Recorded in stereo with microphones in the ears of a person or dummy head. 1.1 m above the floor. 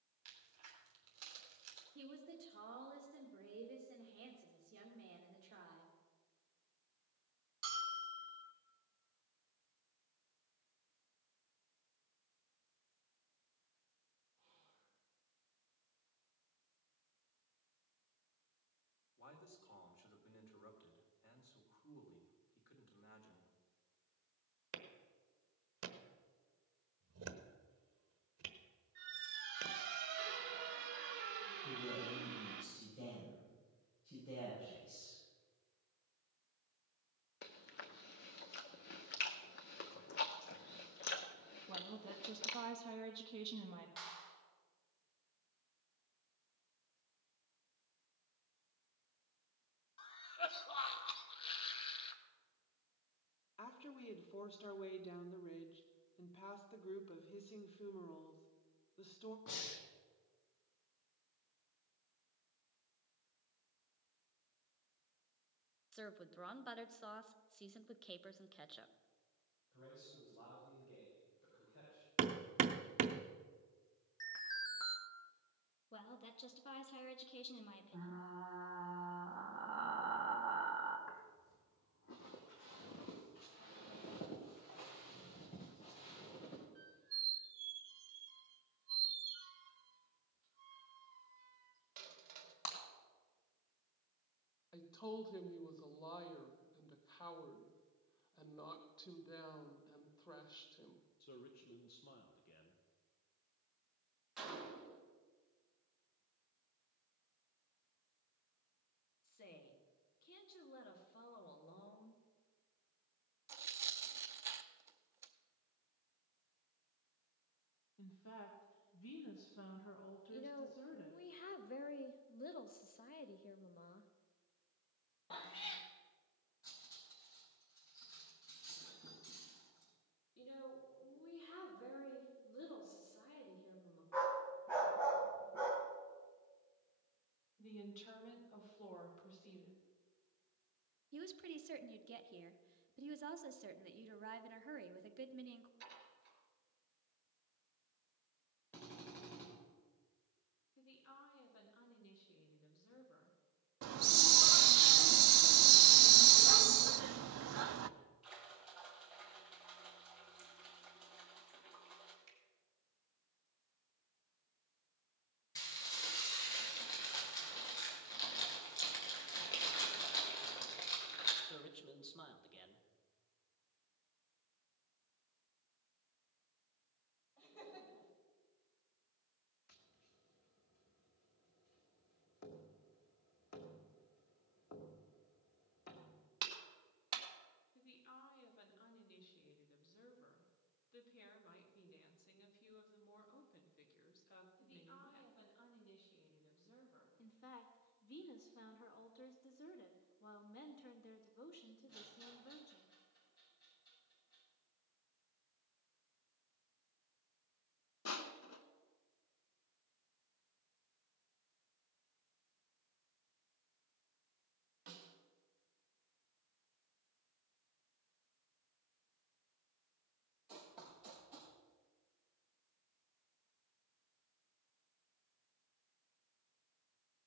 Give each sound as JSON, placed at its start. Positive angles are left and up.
{"t": 0.2, "sound": "a crack", "side_deg": -45, "distance_m": 3.0}
{"t": 1.9, "sound": "a woman speaking", "side_deg": -55, "distance_m": 1.7}
{"t": 7.6, "sound": "a bell", "side_deg": -30, "distance_m": 4.0}
{"t": 14.4, "sound": "whispering", "side_deg": -45, "distance_m": 3.5}
{"t": 19.2, "sound": "a man speaking", "side_deg": 65, "distance_m": 1.7}
{"t": 24.7, "sound": "a clap", "side_deg": -80, "distance_m": 1.1}
{"t": 28.9, "sound": "a squeak", "side_deg": -55, "distance_m": 1.0}
{"t": 31.6, "sound": "a man speaking", "side_deg": 25, "distance_m": 6.0}
{"t": 37.4, "sound": "chewing", "side_deg": 45, "distance_m": 0.6}
{"t": 41.7, "sound": "a woman speaking", "side_deg": -35, "distance_m": 1.4}
{"t": 44.0, "sound": "a clap", "side_deg": -5, "distance_m": 5.0}
{"t": 50.0, "sound": "a cough", "side_deg": 25, "distance_m": 1.0}
{"t": 53.6, "sound": "a woman speaking", "side_deg": 35, "distance_m": 1.2}
{"t": 59.5, "sound": "breathing", "side_deg": 75, "distance_m": 1.0}
{"t": 65.9, "sound": "a woman speaking", "side_deg": 0, "distance_m": 0.8}
{"t": 69.7, "sound": "a man speaking", "side_deg": 50, "distance_m": 5.5}
{"t": 72.2, "sound": "hammering", "side_deg": -35, "distance_m": 0.6}
{"t": 74.2, "sound": "an alarm", "side_deg": 10, "distance_m": 1.8}
{"t": 75.9, "sound": "a woman speaking", "side_deg": 30, "distance_m": 1.4}
{"t": 77.9, "sound": "frying", "side_deg": -35, "distance_m": 2.0}
{"t": 81.1, "sound": "footsteps", "side_deg": 65, "distance_m": 2.5}
{"t": 86.8, "sound": "a squeak", "side_deg": -55, "distance_m": 1.7}
{"t": 92.7, "sound": "breaking glass", "side_deg": 65, "distance_m": 2.0}
{"t": 94.7, "sound": "a woman speaking", "side_deg": 25, "distance_m": 1.5}
{"t": 101.2, "sound": "a man speaking", "side_deg": 40, "distance_m": 0.9}
{"t": 104.4, "sound": "a gunshot", "side_deg": -10, "distance_m": 2.5}
{"t": 109.2, "sound": "a woman speaking", "side_deg": 45, "distance_m": 1.5}
{"t": 113.5, "sound": "tearing paper", "side_deg": -10, "distance_m": 0.5}
{"t": 118.0, "sound": "a woman speaking", "side_deg": 70, "distance_m": 1.2}
{"t": 120.3, "sound": "a woman speaking", "side_deg": 50, "distance_m": 0.8}
{"t": 125.3, "sound": "a cat meowing", "side_deg": 30, "distance_m": 0.6}
{"t": 126.6, "sound": "cutlery clinking", "side_deg": 15, "distance_m": 5.5}
{"t": 130.4, "sound": "a woman speaking", "side_deg": 55, "distance_m": 3.5}
{"t": 134.1, "sound": "a dog barking", "side_deg": 5, "distance_m": 4.0}
{"t": 137.6, "sound": "a woman speaking", "side_deg": 35, "distance_m": 3.0}
{"t": 141.1, "sound": "a woman speaking", "side_deg": -50, "distance_m": 0.9}
{"t": 145.8, "sound": "dishes clattering", "side_deg": -65, "distance_m": 3.5}
{"t": 148.7, "sound": "a drill", "side_deg": 5, "distance_m": 4.0}
{"t": 150.8, "sound": "a woman speaking", "side_deg": 70, "distance_m": 1.6}
{"t": 153.8, "sound": "a hiss", "side_deg": -80, "distance_m": 0.5}
{"t": 158.2, "sound": "a splash", "side_deg": -10, "distance_m": 1.4}
{"t": 162.3, "sound": "a finger snap", "side_deg": -50, "distance_m": 4.0}
{"t": 165.6, "sound": "dishes clattering", "side_deg": 15, "distance_m": 2.5}
{"t": 171.4, "sound": "a man speaking", "side_deg": 0, "distance_m": 1.2}
{"t": 177.4, "sound": "laughter", "side_deg": 5, "distance_m": 5.5}
{"t": 179.7, "sound": "tapping", "side_deg": 60, "distance_m": 1.7}
{"t": 186.4, "sound": "a clap", "side_deg": -30, "distance_m": 1.9}
{"t": 187.8, "sound": "a woman speaking", "side_deg": 45, "distance_m": 2.0}
{"t": 194.6, "sound": "a woman speaking", "side_deg": 30, "distance_m": 5.0}
{"t": 197.2, "sound": "a woman speaking", "side_deg": 60, "distance_m": 1.5}
{"t": 201.9, "sound": "a rattle", "side_deg": 20, "distance_m": 7.5}
{"t": 208.1, "sound": "crushing", "side_deg": 80, "distance_m": 0.9}
{"t": 214.9, "sound": "a snare drum", "side_deg": -55, "distance_m": 1.9}
{"t": 220.5, "sound": "running footsteps", "side_deg": -10, "distance_m": 4.5}